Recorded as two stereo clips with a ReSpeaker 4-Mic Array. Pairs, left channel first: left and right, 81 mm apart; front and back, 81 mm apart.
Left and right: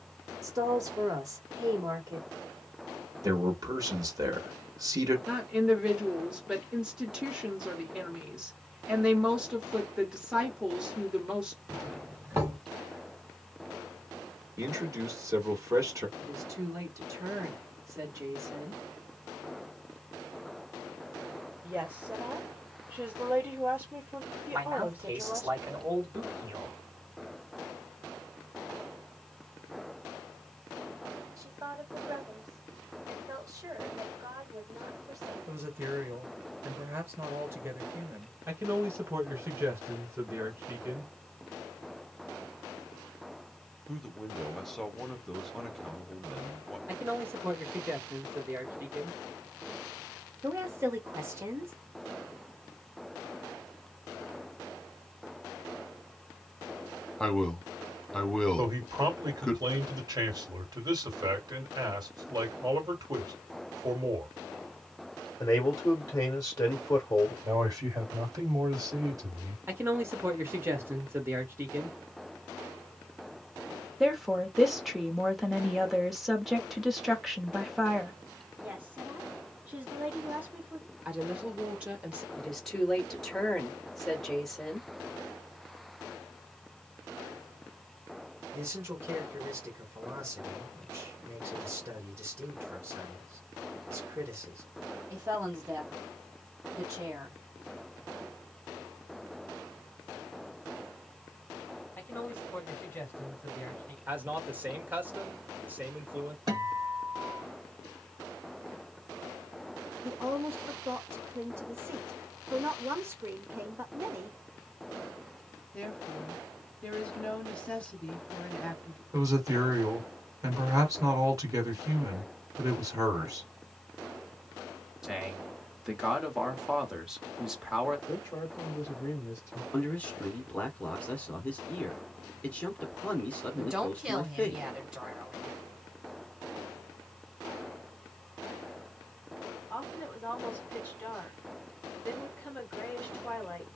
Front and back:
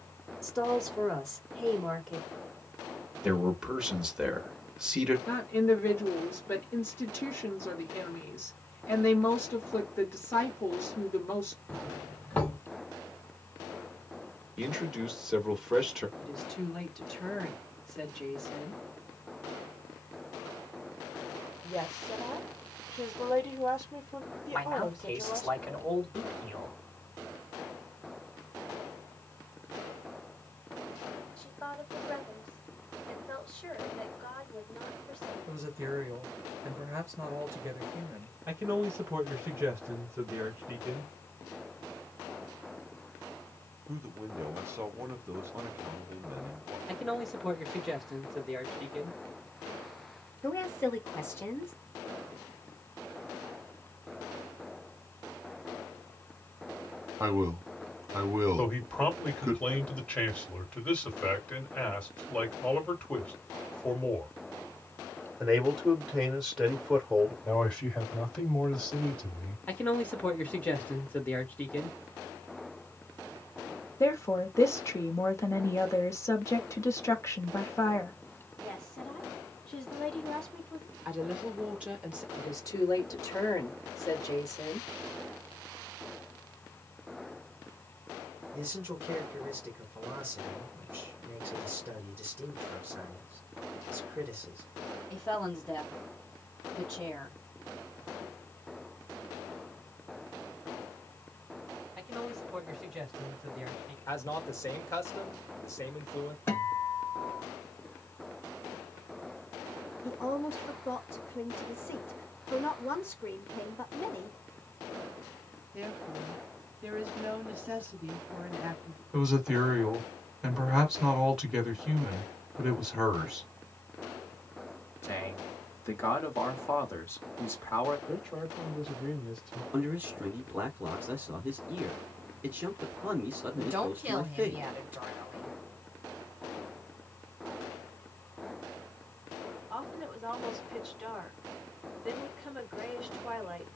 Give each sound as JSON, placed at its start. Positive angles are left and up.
{"t": 0.4, "sound": "a woman speaking", "azimuth_deg": -85, "distance_m": 1.6}
{"t": 3.2, "sound": "a man speaking", "azimuth_deg": -100, "distance_m": 1.1}
{"t": 5.3, "sound": "a woman speaking", "azimuth_deg": -20, "distance_m": 1.2}
{"t": 11.7, "sound": "a doorbell", "azimuth_deg": -55, "distance_m": 1.9}
{"t": 14.6, "sound": "a man speaking", "azimuth_deg": -100, "distance_m": 1.4}
{"t": 16.2, "sound": "a woman speaking", "azimuth_deg": -80, "distance_m": 1.4}
{"t": 21.6, "sound": "a woman speaking", "azimuth_deg": -35, "distance_m": 1.5}
{"t": 24.5, "sound": "a man speaking", "azimuth_deg": -65, "distance_m": 2.0}
{"t": 31.4, "sound": "a woman speaking", "azimuth_deg": -70, "distance_m": 1.9}
{"t": 35.5, "sound": "a woman speaking", "azimuth_deg": -140, "distance_m": 1.7}
{"t": 38.5, "sound": "a man speaking", "azimuth_deg": -135, "distance_m": 1.8}
{"t": 43.9, "sound": "a man speaking", "azimuth_deg": 175, "distance_m": 0.9}
{"t": 46.9, "sound": "a man speaking", "azimuth_deg": -90, "distance_m": 1.2}
{"t": 50.4, "sound": "a woman speaking", "azimuth_deg": -50, "distance_m": 1.1}
{"t": 57.2, "sound": "a man speaking", "azimuth_deg": 165, "distance_m": 0.9}
{"t": 58.6, "sound": "a man speaking", "azimuth_deg": -70, "distance_m": 1.5}
{"t": 65.4, "sound": "a man speaking", "azimuth_deg": 100, "distance_m": 0.9}
{"t": 67.4, "sound": "a man speaking", "azimuth_deg": -75, "distance_m": 1.9}
{"t": 69.7, "sound": "a man speaking", "azimuth_deg": -55, "distance_m": 1.3}
{"t": 74.0, "sound": "a woman speaking", "azimuth_deg": -5, "distance_m": 0.9}
{"t": 78.6, "sound": "a woman speaking", "azimuth_deg": -70, "distance_m": 1.4}
{"t": 81.0, "sound": "a woman speaking", "azimuth_deg": -130, "distance_m": 1.2}
{"t": 82.3, "sound": "a woman speaking", "azimuth_deg": 5, "distance_m": 1.2}
{"t": 88.5, "sound": "a man speaking", "azimuth_deg": -135, "distance_m": 1.8}
{"t": 95.1, "sound": "a woman speaking", "azimuth_deg": -65, "distance_m": 1.3}
{"t": 102.0, "sound": "a man speaking", "azimuth_deg": 95, "distance_m": 1.5}
{"t": 104.1, "sound": "a man speaking", "azimuth_deg": -35, "distance_m": 1.1}
{"t": 106.5, "sound": "a guitar", "azimuth_deg": -60, "distance_m": 1.3}
{"t": 110.0, "sound": "a woman speaking", "azimuth_deg": -45, "distance_m": 1.0}
{"t": 115.7, "sound": "a woman speaking", "azimuth_deg": 145, "distance_m": 1.1}
{"t": 119.1, "sound": "a woman speaking", "azimuth_deg": -100, "distance_m": 1.9}
{"t": 125.0, "sound": "a man speaking", "azimuth_deg": -10, "distance_m": 1.0}
{"t": 128.1, "sound": "a man speaking", "azimuth_deg": 80, "distance_m": 1.1}
{"t": 129.7, "sound": "a man speaking", "azimuth_deg": 145, "distance_m": 1.2}
{"t": 133.6, "sound": "a woman speaking", "azimuth_deg": -160, "distance_m": 1.2}
{"t": 139.7, "sound": "a woman speaking", "azimuth_deg": 110, "distance_m": 1.3}